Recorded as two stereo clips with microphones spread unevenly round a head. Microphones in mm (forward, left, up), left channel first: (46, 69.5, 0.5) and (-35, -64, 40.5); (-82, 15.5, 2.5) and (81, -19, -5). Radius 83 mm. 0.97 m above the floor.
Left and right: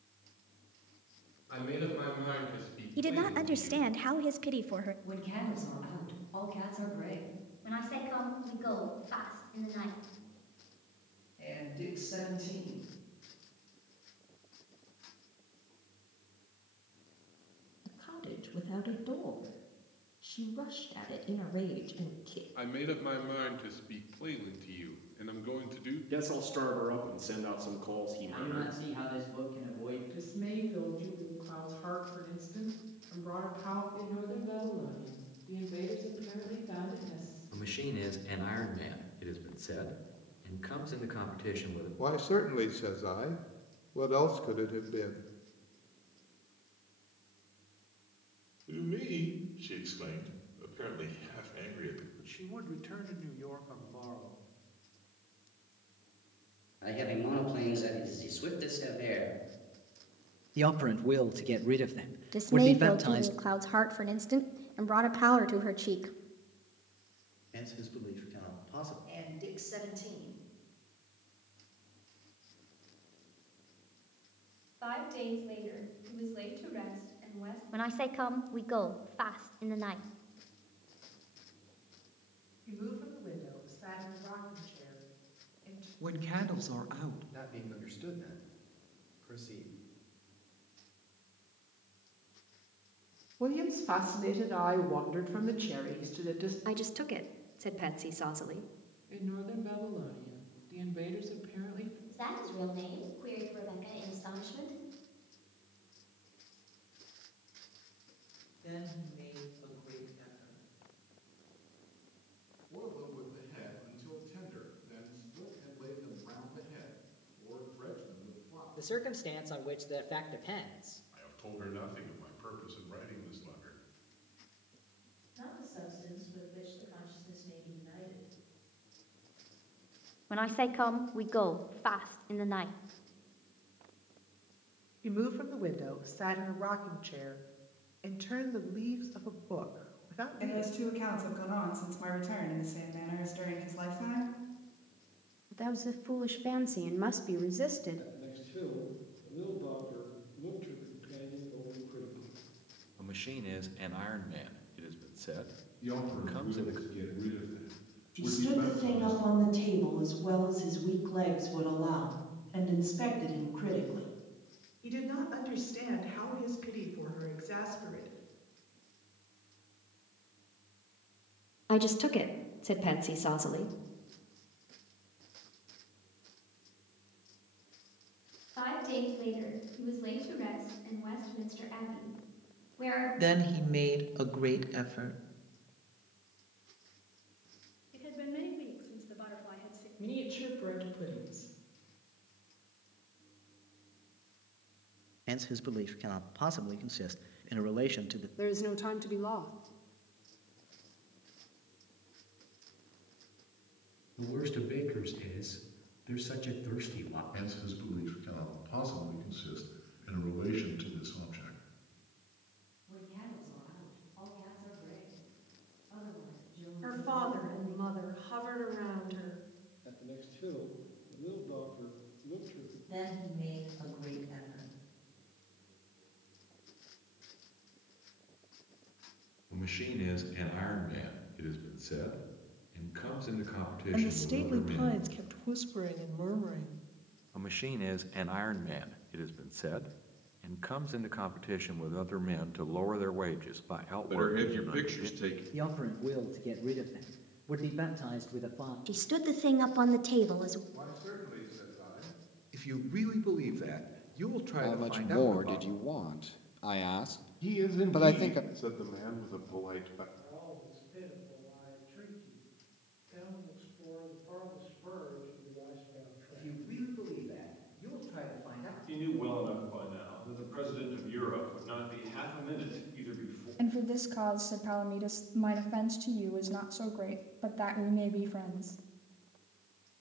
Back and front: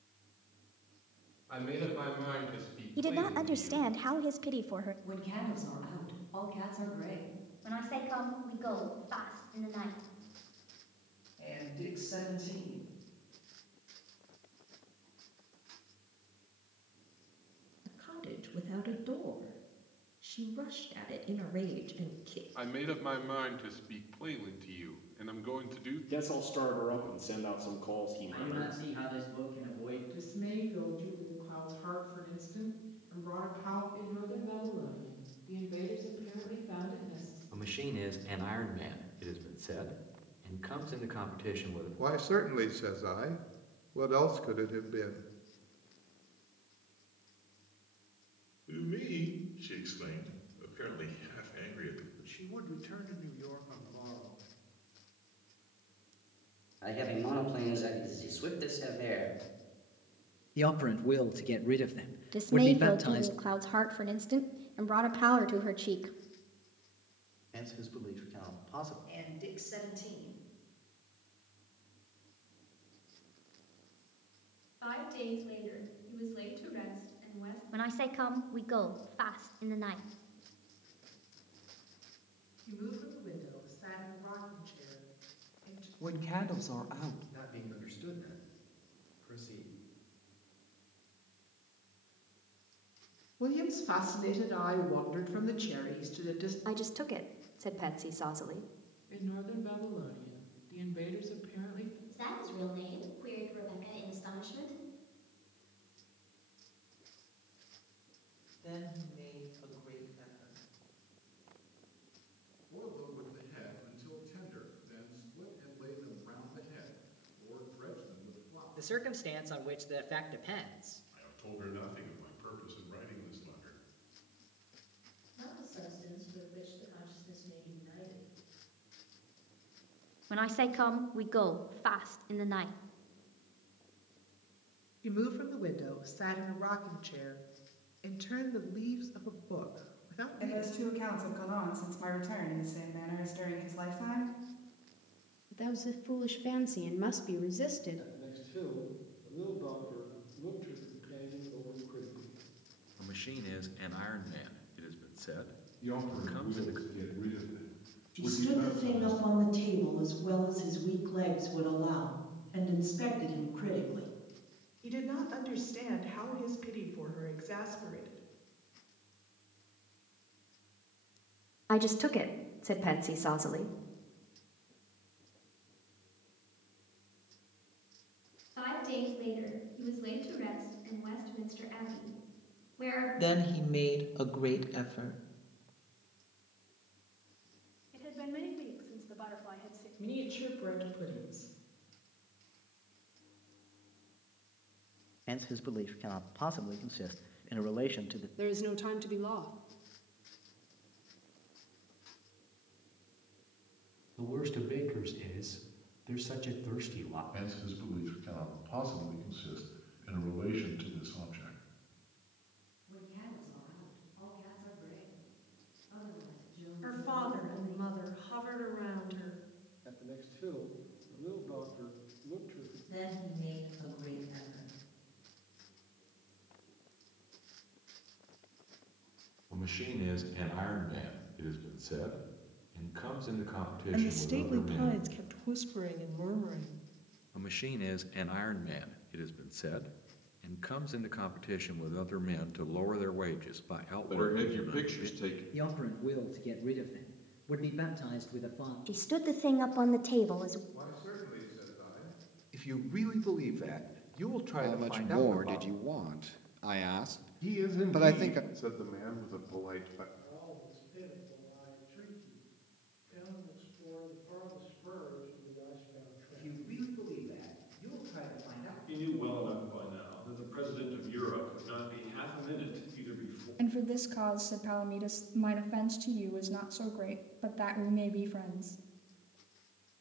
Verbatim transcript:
He did not understand how his pity for her. When candles are out, all cats are gray. When I say come, we go fast in the night. A cottage without a door. She rushed at it in a rage and kicked. I made up my mind to speak plainly to you, and I'm going to do. Guess I'll start her up and send out some calls, he I do murmured. not see how this book can avoid. Dismay filled Julian Cloud's heart for an instant and brought a pout. In northern Babylonia, the invaders apparently found it necessary. A machine is an Iron Man, it has been said, and comes into competition with. Why, certainly, says I. What else could it have been? To me, she exclaimed, apparently half angry at him. She would return to New York on the morrow. I have a monoplane that is the swiftest of air. The operant will to get rid of them. Dismay would be baptized. Filled Cloud's heart for an instant and brought a pallor to her cheek. Hence his belief now possible. And Dick seventeen. Five days later, he was laid to rest, and West. When I say come, we go fast in the night. He moved from the window, sat in a rocking chair. And when candles are out. That being understood, then, proceed. William's fascinated eye wandered from the cherries to the dis- I just took it, said Patsy saucily. In northern Babylonia, the invaders apparently. Is that his real name? Queried Rebecca in astonishment. Then he made a great effort. Boil them with the head until tender, then split and lay them round the head, or dredge them with flour. The circumstance on which the effect depends. I have told her nothing of my purpose in writing this letter. Not the substance with which the consciousness may be united. When I say come, we go fast in the night. He moved from the window, sat in a rocking chair, and turned the leaves of a book without. And those two accounts have gone on since my return in the same manner as during his lifetime? That was a foolish fancy and must be resisted. At the next hill, the little doctor looked her companion over critically. A machine is an Iron Man, it has been said. The opera comes in to get rid of them. He stood the thing up on the table as well as his weak legs would allow, and inspected him critically. He did not understand how his pity for her exasperated. I just took it, said Patsy saucily. Five days later, he was laid to rest in Westminster Abbey, where. Then he made a great effort. It had been many weeks since the butterfly had seen miniature bread puddings. Hence his belief cannot possibly consist in a relation to the. There is no time to be lost. The worst of bakers is, they're such a thirsty lot. Hence his belief cannot possibly consist in a relation to this object. When candles are out, all cats are gray. Otherwise, Joan. Her father and mother hovered around her. At the next hill, the little doctor looked her. Then he made a great effort. A machine is an Iron Man, it has been said, and comes into competition. And the stately pines kept whispering and murmuring. A machine is an Iron Man, it has been said, and comes into competition with other men to lower their wages by outward. Better have your pictures taken. The operant will to get rid of them would be baptized with a fire. She stood the thing up on the table as. Why, certainly, says I. If you really believe that, you will try How to find out. How much more did you want? I asked. He is indeed, but I think I... said the man with a polite bow. For all this pitiful, I entreat you, come and explore the farthest spurs of the icebound track. If you really believe that, you will try to find out. He knew well enough by now that the President of Europe would not be half a minute either before. And for this cause, said Palamedes, mine offense to you is not so great, but that we may be friends.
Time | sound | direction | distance
1.5 | a man speaking | 80° left | 4.5 m
3.0 | a woman speaking | 80° right | 0.6 m
5.0 | a woman speaking | 110° left | 5.5 m
7.6 | a woman speaking | 90° left | 4 m
11.4 | a man speaking | 105° left | 6 m
17.9 | a woman speaking | 20° left | 1.3 m
22.6 | a man speaking | 80° left | 1.4 m
26.1 | a man speaking | 140° right | 1.6 m
28.3 | a man speaking | 170° left | 7.5 m
30.1 | a woman speaking | 140° left | 5.5 m
33.9 | a woman speaking | 120° left | 2.5 m
37.5 | a man speaking | 70° left | 1.9 m
42.0 | a man speaking | 15° left | 0.7 m
48.7 | a man speaking | straight behind | 3 m
52.2 | a man speaking | 145° left | 2 m
56.8 | a man speaking | 90° left | 3 m
60.6 | a man speaking | 165° right | 0.6 m
62.3 | a woman speaking | 45° right | 0.5 m
67.5 | a man speaking | 80° left | 2.5 m
69.1 | a man speaking | 170° right | 3 m
74.8 | a woman speaking | 165° left | 6 m
77.7 | a woman speaking | 35° right | 0.7 m
82.7 | a woman speaking | 155° left | 5.5 m
86.0 | a woman speaking | 120° right | 1.2 m
87.3 | a man speaking | 145° left | 3.5 m
93.4 | a woman speaking | 155° left | 1.6 m
96.7 | a woman speaking | 80° right | 0.9 m
99.1 | a woman speaking | 175° right | 2 m
102.1 | a woman speaking | 135° left | 6 m
108.6 | a woman speaking | 90° left | 3.5 m
112.7 | a man speaking | 140° left | 7 m
118.8 | a man speaking | straight ahead | 0.7 m
121.1 | a man speaking | 140° left | 4 m
125.3 | a woman speaking | 165° left | 7 m
130.3 | a woman speaking | 15° right | 0.6 m
135.0 | a woman speaking | 155° left | 1.3 m
140.4 | a woman speaking | 105° left | 1.9 m
145.5 | a woman speaking | 150° left | 1.0 m
148.0 | a man speaking | 100° left | 3 m
153.0 | a man speaking | straight behind | 1.1 m
155.8 | a man speaking | 110° left | 2.5 m
158.2 | a woman speaking | 135° left | 6.5 m
164.8 | a woman speaking | 80° left | 4 m
171.7 | a woman speaking | 90° left | 1.2 m
178.6 | a woman speaking | 130° left | 7 m
183.2 | a woman speaking | 145° right | 1.1 m
187.9 | a woman speaking | 85° left | 3 m
190.0 | a woman speaking | 115° left | 3.5 m
195.3 | a man speaking | 110° right | 0.5 m
198.4 | a woman speaking | 15° left | 0.7 m
204.2 | a man speaking | 55° left | 2.5 m
207.3 | a man speaking | 70° left | 4 m
212.9 | a woman speaking | 135° left | 7.5 m
216.8 | a woman speaking | 165° right | 3 m
219.8 | a man speaking | 90° left | 2.5 m
222.9 | a woman speaking | 170° left | 7 m
229.5 | a man speaking | 55° left | 3.5 m
233.9 | a woman speaking | 60° right | 1.0 m
237.3 | a man speaking | 150° left | 0.6 m
244.1 | a man speaking | 125° right | 1.3 m
245.5 | a man speaking | 155° left | 0.8 m
248.9 | a woman speaking | 115° right | 0.9 m
250.7 | a man speaking | 175° right | 2 m
252.5 | a man speaking | 95° right | 1.2 m
254.6 | a man speaking | 20° left | 0.5 m
257.4 | a man speaking | 100° left | 1.2 m
260.1 | a man speaking | 155° left | 8 m
266.3 | a man speaking | 130° left | 3.5 m
268.9 | a man speaking | 155° left | 8 m
273.6 | a woman speaking | 60° right | 1.0 m